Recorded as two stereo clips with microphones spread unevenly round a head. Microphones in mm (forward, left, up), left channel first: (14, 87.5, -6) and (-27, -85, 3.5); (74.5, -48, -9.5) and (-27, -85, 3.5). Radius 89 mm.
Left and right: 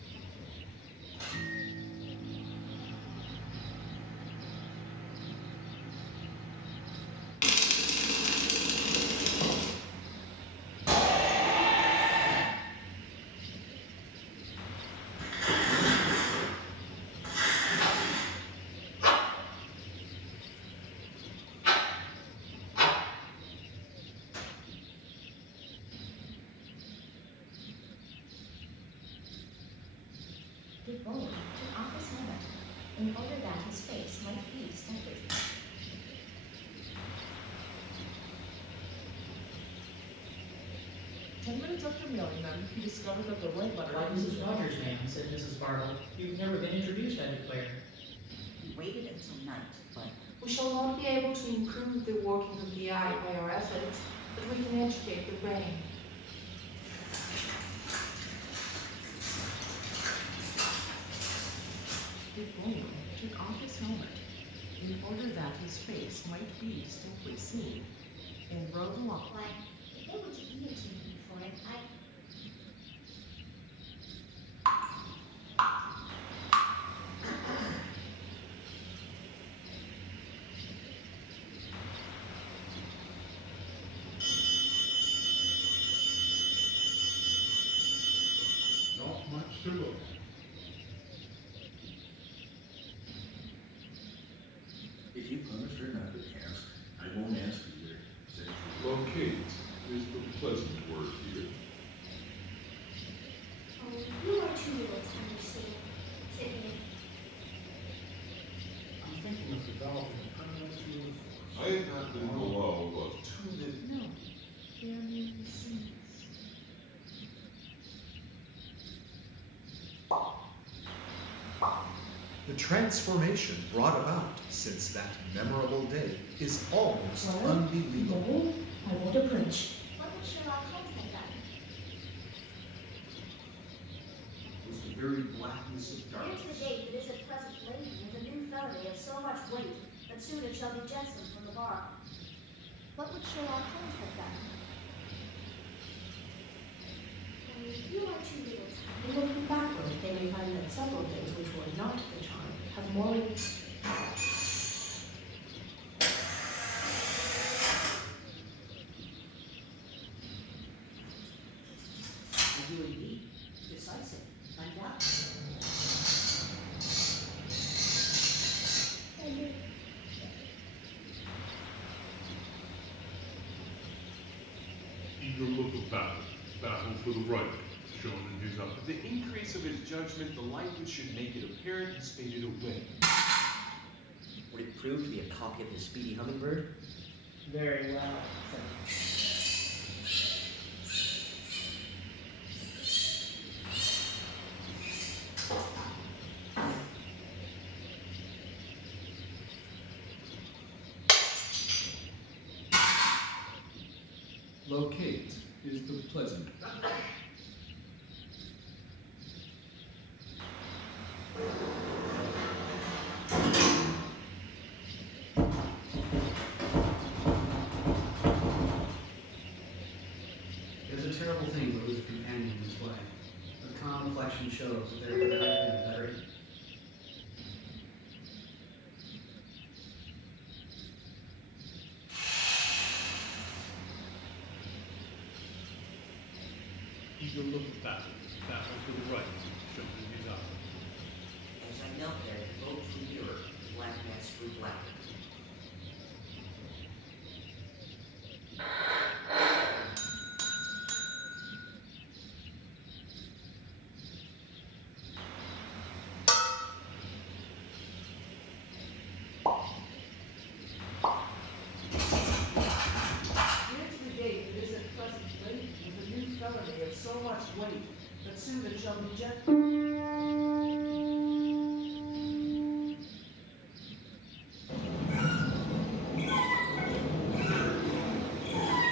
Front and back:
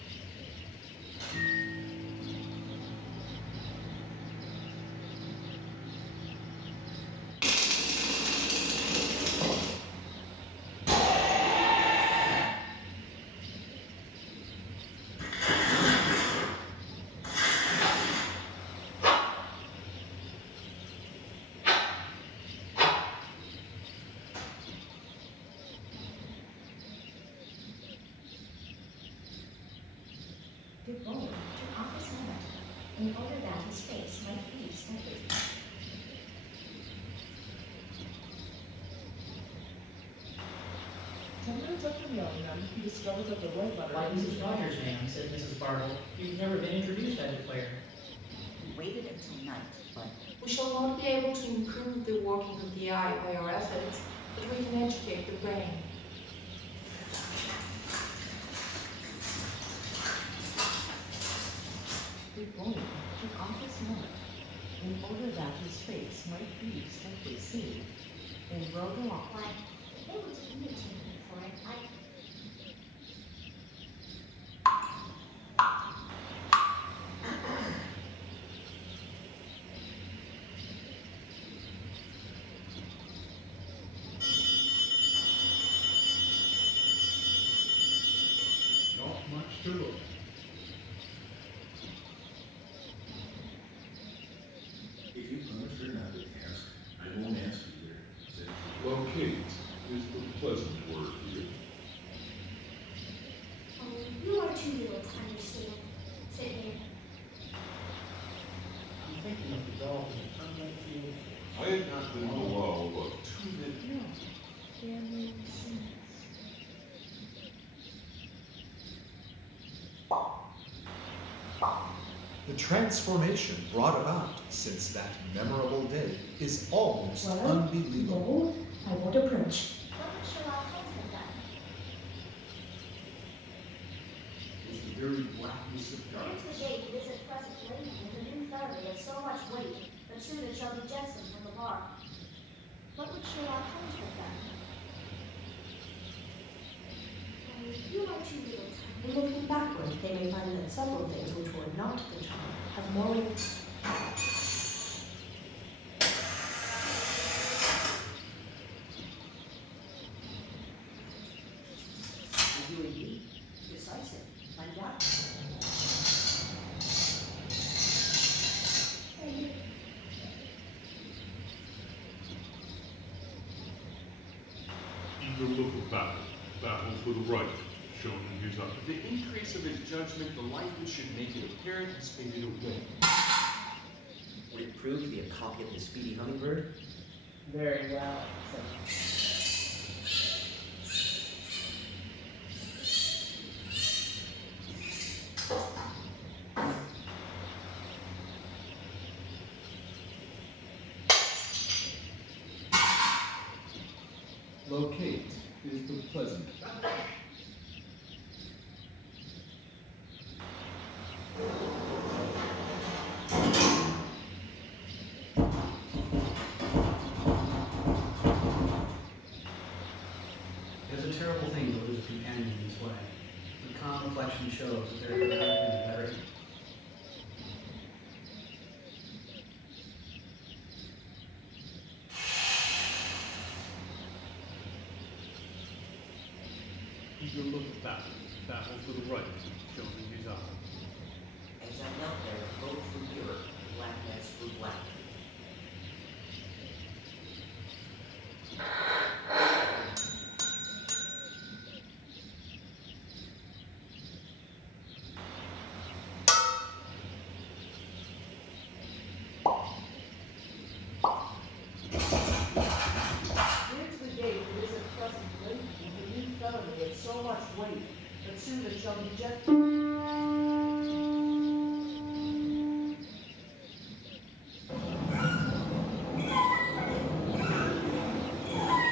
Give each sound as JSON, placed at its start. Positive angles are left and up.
{"t": 1.1, "sound": "a microwave", "azimuth_deg": 180, "distance_m": 2.5}
{"t": 7.4, "sound": "frying", "azimuth_deg": 110, "distance_m": 0.6}
{"t": 10.9, "sound": "a shout", "azimuth_deg": -175, "distance_m": 2.0}
{"t": 15.2, "sound": "tearing paper", "azimuth_deg": -5, "distance_m": 1.8}
{"t": 17.8, "sound": "a zipper", "azimuth_deg": 75, "distance_m": 2.0}
{"t": 24.3, "sound": "a gunshot", "azimuth_deg": 85, "distance_m": 2.0}
{"t": 30.9, "sound": "a woman speaking", "azimuth_deg": -170, "distance_m": 1.1}
{"t": 35.3, "sound": "a camera shutter", "azimuth_deg": -15, "distance_m": 1.4}
{"t": 41.4, "sound": "a woman speaking", "azimuth_deg": 165, "distance_m": 1.2}
{"t": 43.9, "sound": "a man speaking", "azimuth_deg": 45, "distance_m": 1.5}
{"t": 48.6, "sound": "a man speaking", "azimuth_deg": -25, "distance_m": 0.6}
{"t": 50.4, "sound": "a woman speaking", "azimuth_deg": -5, "distance_m": 1.4}
{"t": 56.8, "sound": "footsteps", "azimuth_deg": 165, "distance_m": 1.7}
{"t": 62.3, "sound": "a woman speaking", "azimuth_deg": 100, "distance_m": 0.7}
{"t": 69.3, "sound": "a woman speaking", "azimuth_deg": 95, "distance_m": 2.0}
{"t": 74.7, "sound": "dripping", "azimuth_deg": -40, "distance_m": 1.0}
{"t": 77.2, "sound": "throat clearing", "azimuth_deg": 85, "distance_m": 2.5}
{"t": 84.2, "sound": "an alarm", "azimuth_deg": 90, "distance_m": 2.0}
{"t": 88.9, "sound": "a man speaking", "azimuth_deg": 0, "distance_m": 1.7}
{"t": 95.1, "sound": "a man speaking", "azimuth_deg": 175, "distance_m": 0.9}
{"t": 98.8, "sound": "a man speaking", "azimuth_deg": 160, "distance_m": 1.2}
{"t": 103.8, "sound": "a woman speaking", "azimuth_deg": -5, "distance_m": 1.6}
{"t": 109.0, "sound": "a man speaking", "azimuth_deg": 120, "distance_m": 1.3}
{"t": 111.5, "sound": "a man speaking", "azimuth_deg": 70, "distance_m": 2.0}
{"t": 113.8, "sound": "a woman speaking", "azimuth_deg": 60, "distance_m": 0.6}
{"t": 120.1, "sound": "a pop", "azimuth_deg": 75, "distance_m": 1.4}
{"t": 122.5, "sound": "a man speaking", "azimuth_deg": -140, "distance_m": 0.6}
{"t": 127.2, "sound": "a woman speaking", "azimuth_deg": 15, "distance_m": 2.0}
{"t": 130.0, "sound": "a woman speaking", "azimuth_deg": 50, "distance_m": 1.8}
{"t": 134.6, "sound": "a man speaking", "azimuth_deg": 180, "distance_m": 2.5}
{"t": 136.2, "sound": "a woman speaking", "azimuth_deg": 115, "distance_m": 2.0}
{"t": 143.0, "sound": "a woman speaking", "azimuth_deg": -165, "distance_m": 0.6}
{"t": 147.5, "sound": "a woman speaking", "azimuth_deg": 65, "distance_m": 1.6}
{"t": 149.0, "sound": "a woman speaking", "azimuth_deg": -15, "distance_m": 1.7}
{"t": 153.4, "sound": "a clunk", "azimuth_deg": 35, "distance_m": 2.5}
{"t": 156.0, "sound": "a camera shutter", "azimuth_deg": 35, "distance_m": 1.9}
{"t": 162.5, "sound": "a man speaking", "azimuth_deg": 35, "distance_m": 0.8}
{"t": 165.0, "sound": "a clink", "azimuth_deg": 0, "distance_m": 1.9}
{"t": 168.9, "sound": "a child speaking", "azimuth_deg": 145, "distance_m": 1.2}
{"t": 175.2, "sound": "a man speaking", "azimuth_deg": -5, "distance_m": 0.9}
{"t": 178.8, "sound": "a man speaking", "azimuth_deg": -15, "distance_m": 1.0}
{"t": 183.0, "sound": "dishes clattering", "azimuth_deg": -125, "distance_m": 0.5}
{"t": 184.5, "sound": "a man speaking", "azimuth_deg": -165, "distance_m": 0.7}
{"t": 187.5, "sound": "a man speaking", "azimuth_deg": 130, "distance_m": 0.7}
{"t": 188.8, "sound": "a bird", "azimuth_deg": 40, "distance_m": 1.0}
{"t": 195.4, "sound": "a thud", "azimuth_deg": 50, "distance_m": 1.3}
{"t": 201.1, "sound": "breaking glass", "azimuth_deg": 95, "distance_m": 1.4}
{"t": 202.7, "sound": "dishes clattering", "azimuth_deg": 120, "distance_m": 2.5}
{"t": 204.7, "sound": "a man speaking", "azimuth_deg": 95, "distance_m": 0.8}
{"t": 206.6, "sound": "a sneeze", "azimuth_deg": 60, "distance_m": 1.0}
{"t": 211.3, "sound": "a sliding door", "azimuth_deg": 180, "distance_m": 1.5}
{"t": 215.4, "sound": "a rattle", "azimuth_deg": 175, "distance_m": 1.7}
{"t": 220.9, "sound": "a man speaking", "azimuth_deg": 20, "distance_m": 2.0}
{"t": 225.1, "sound": "a ringtone", "azimuth_deg": 10, "distance_m": 1.5}
{"t": 232.1, "sound": "sawing", "azimuth_deg": 105, "distance_m": 1.3}
{"t": 237.2, "sound": "a man speaking", "azimuth_deg": 55, "distance_m": 0.5}
{"t": 241.6, "sound": "a man speaking", "azimuth_deg": 80, "distance_m": 1.1}
{"t": 248.6, "sound": "breathing", "azimuth_deg": -145, "distance_m": 0.7}
{"t": 250.0, "sound": "a buzzer", "azimuth_deg": -105, "distance_m": 0.5}
{"t": 256.3, "sound": "a bell", "azimuth_deg": 15, "distance_m": 0.7}
{"t": 259.4, "sound": "a pop", "azimuth_deg": -25, "distance_m": 0.7}
{"t": 261.9, "sound": "writing", "azimuth_deg": 80, "distance_m": 2.0}
{"t": 263.7, "sound": "a woman speaking", "azimuth_deg": 115, "distance_m": 1.3}
{"t": 269.5, "sound": "a piano", "azimuth_deg": 130, "distance_m": 0.9}
{"t": 274.7, "sound": "a squeak", "azimuth_deg": 85, "distance_m": 0.5}